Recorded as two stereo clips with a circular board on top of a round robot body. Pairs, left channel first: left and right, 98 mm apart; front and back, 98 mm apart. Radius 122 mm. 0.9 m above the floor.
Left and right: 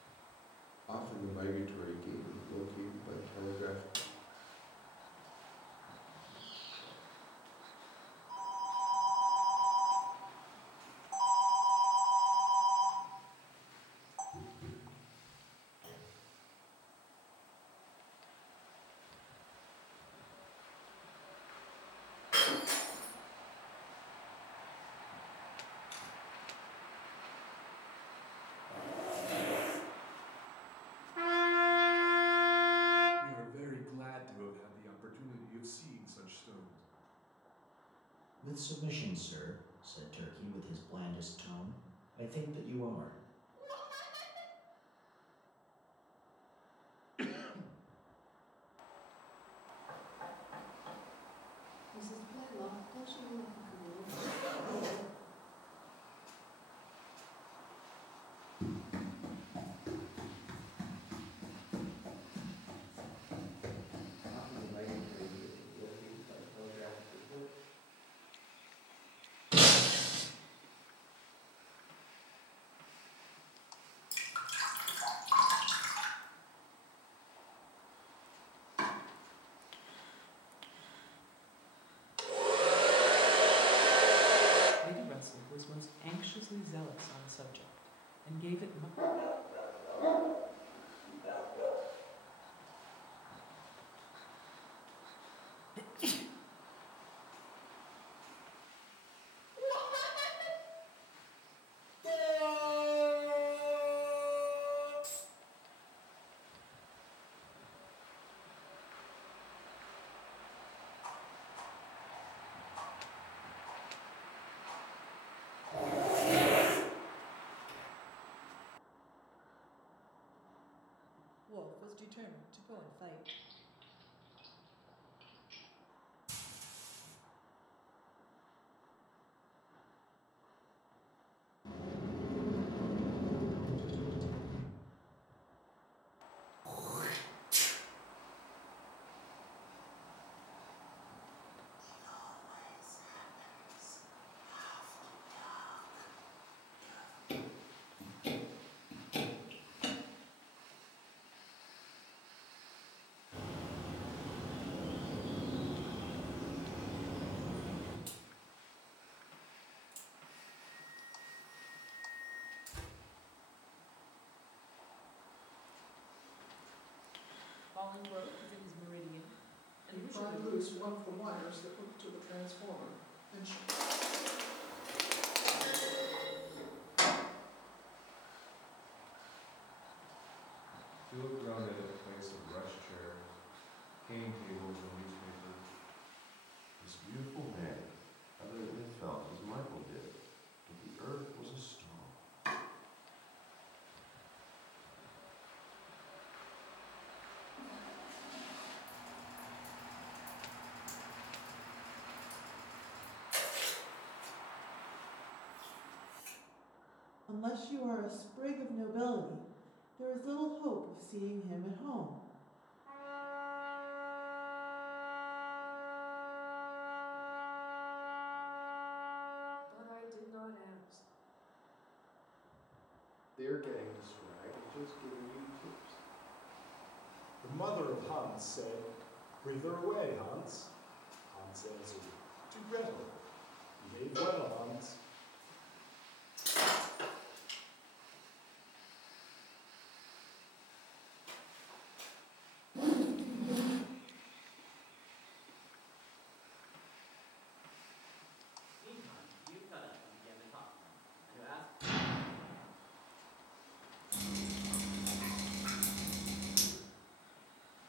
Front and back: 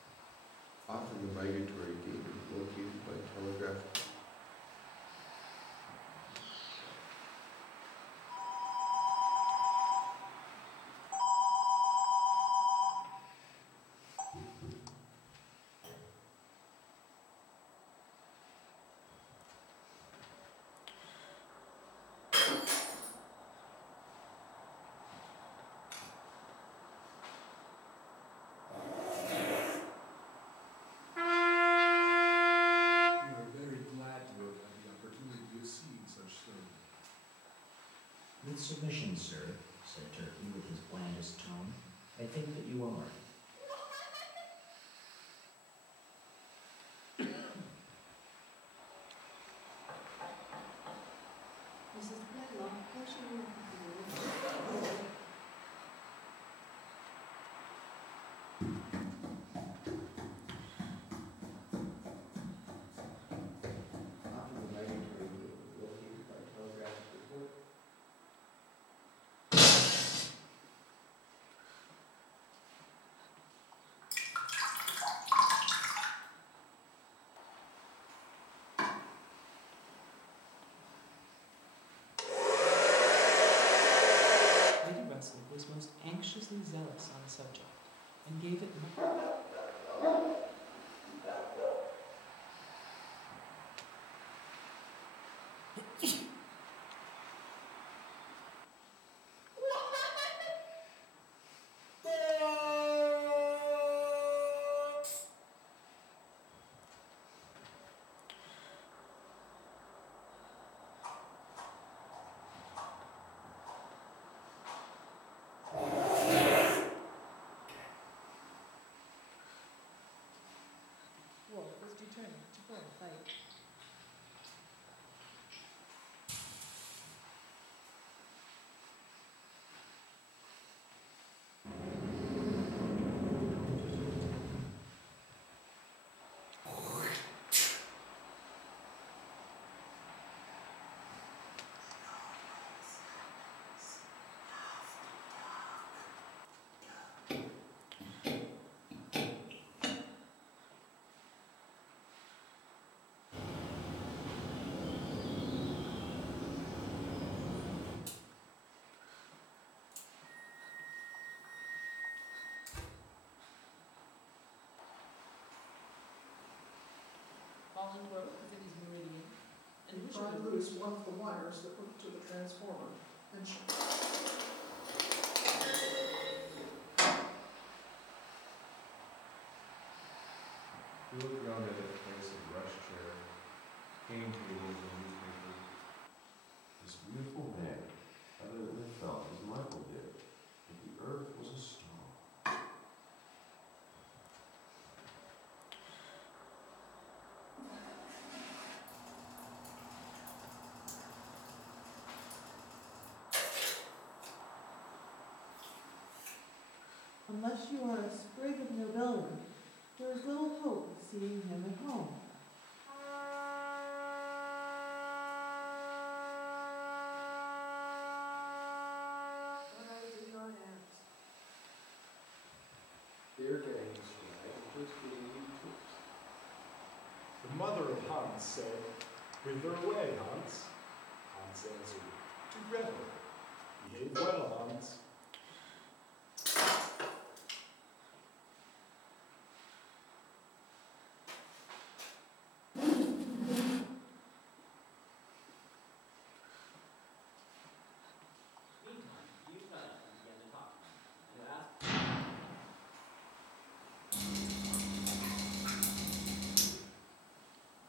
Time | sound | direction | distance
0.9 | a man speaking | 85° left | 1.0 m
4.0 | a snare drum | 105° right | 0.8 m
6.2 | a squeak | 125° right | 0.6 m
8.3 | a phone ringing | 140° right | 0.9 m
14.3 | tapping | 40° left | 1.1 m
15.8 | a clunk | 130° left | 0.7 m
22.3 | breaking glass | 150° left | 1.1 m
25.9 | a camera shutter | 70° left | 1.1 m
28.7 | a zipper | 125° left | 1.8 m
31.2 | a trumpet | 90° right | 1.1 m
33.2 | a man speaking | 160° right | 1.0 m
38.4 | a man speaking | 105° right | 1.3 m
43.6 | laughter | 130° right | 1.3 m
47.2 | a cough | 10° left | 0.7 m
49.9 | knocking | 120° right | 1.9 m
51.9 | a woman speaking | 85° left | 1.2 m
54.0 | a zipper | 130° right | 1.8 m
58.6 | running footsteps | 50° left | 1.1 m
64.3 | a man speaking | 175° right | 2 m
69.5 | breaking glass | 55° right | 0.6 m
74.1 | dripping | 80° left | 1.5 m
78.8 | chopping | 135° right | 1.8 m
82.2 | a hair dryer | 60° right | 0.6 m
84.8 | a woman speaking | 160° left | 0.7 m
89.0 | a dog barking | 80° left | 0.8 m
95.8 | a sneeze | 170° left | 0.5 m
99.6 | laughter | 135° left | 1.2 m
102.0 | a shout | 80° left | 1.2 m
105.0 | a dropped coin | 145° left | 0.8 m
111.0 | a whoosh | 55° left | 0.8 m
115.7 | a zipper | 120° right | 1.9 m
117.7 | whispering | 110° left | 1.6 m
121.5 | a woman speaking | 130° right | 0.6 m
123.2 | keys jangling | 110° right | 1.4 m
126.3 | frying | 150° right | 0.6 m
131.7 | a sliding door | 120° left | 0.7 m
136.7 | throat clearing | 140° right | 0.6 m
141.8 | whispering | 130° left | 2 m
147.3 | ticking | 95° left | 0.8 m
153.3 | a bird | 160° right | 2 m
158.1 | a crack | 125° right | 1.2 m
160.2 | a flute | 165° right | 0.7 m
162.7 | tearing paper | 125° right | 1.4 m
167.8 | a woman speaking | 35° right | 0.8 m
169.9 | a woman speaking | 130° left | 1.9 m
173.7 | a bird | straight ahead | 0.8 m
175.4 | a clunk | 140° left | 2.0 m
181.1 | a man speaking | 130° left | 0.9 m
186.8 | a man speaking | 20° right | 1.5 m
192.4 | chopping | 100° right | 1.2 m
197.5 | a toilet flushing | 110° left | 1.0 m
198.9 | dripping | 120° left | 2.5 m
203.3 | chewing | 160° right | 1.7 m
207.3 | a woman speaking | 75° right | 0.7 m
212.8 | a trumpet | 160° right | 1.5 m
219.7 | a woman speaking | 60° left | 1.1 m
223.4 | a man speaking | 15° right | 1.0 m
227.4 | a man speaking | 70° left | 1.2 m
234.2 | a cowbell | 115° left | 1.6 m
236.4 | breaking glass | 80° left | 1.0 m
241.3 | footsteps | 125° right | 1.4 m
242.8 | a whoosh | 85° right | 0.8 m
248.8 | a man speaking | 20° right | 1.4 m
251.8 | an explosion | 115° right | 1.8 m
254.1 | dripping | 155° right | 1.4 m